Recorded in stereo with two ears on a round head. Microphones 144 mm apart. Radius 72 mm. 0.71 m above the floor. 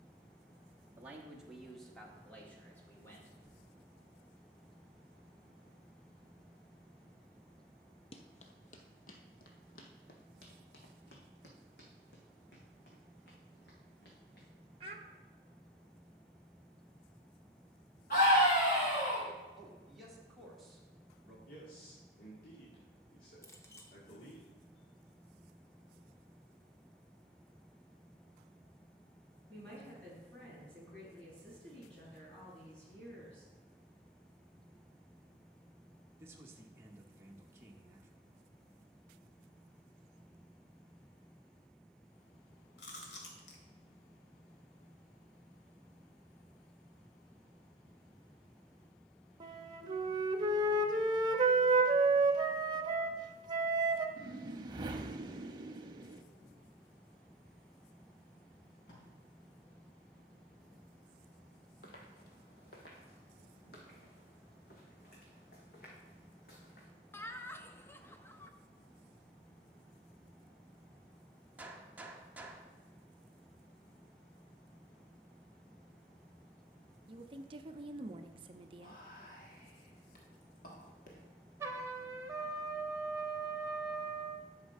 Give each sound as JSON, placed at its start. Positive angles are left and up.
{"t": 1.0, "sound": "a man speaking", "side_deg": -15, "distance_m": 1.2}
{"t": 3.4, "sound": "a splash", "side_deg": -20, "distance_m": 3.0}
{"t": 8.1, "sound": "running footsteps", "side_deg": 40, "distance_m": 1.1}
{"t": 14.8, "sound": "a child speaking", "side_deg": -35, "distance_m": 1.2}
{"t": 18.1, "sound": "a scream", "side_deg": 75, "distance_m": 4.0}
{"t": 19.6, "sound": "a man speaking", "side_deg": 0, "distance_m": 2.0}
{"t": 21.5, "sound": "a man speaking", "side_deg": 60, "distance_m": 2.0}
{"t": 23.4, "sound": "a clink", "side_deg": 20, "distance_m": 0.9}
{"t": 29.5, "sound": "a woman speaking", "side_deg": 10, "distance_m": 5.0}
{"t": 36.2, "sound": "a man speaking", "side_deg": -15, "distance_m": 1.0}
{"t": 42.8, "sound": "chewing", "side_deg": 85, "distance_m": 2.0}
{"t": 49.4, "sound": "a flute", "side_deg": -30, "distance_m": 0.9}
{"t": 54.2, "sound": "a whoosh", "side_deg": -30, "distance_m": 0.6}
{"t": 58.9, "sound": "tape being pulled", "side_deg": 85, "distance_m": 4.5}
{"t": 61.8, "sound": "footsteps", "side_deg": 65, "distance_m": 1.6}
{"t": 67.1, "sound": "laughter", "side_deg": 15, "distance_m": 0.7}
{"t": 71.6, "sound": "a gunshot", "side_deg": -10, "distance_m": 0.8}
{"t": 77.1, "sound": "a woman speaking", "side_deg": -35, "distance_m": 0.6}
{"t": 78.8, "sound": "whispering", "side_deg": 60, "distance_m": 1.4}
{"t": 81.6, "sound": "a trumpet", "side_deg": -20, "distance_m": 1.0}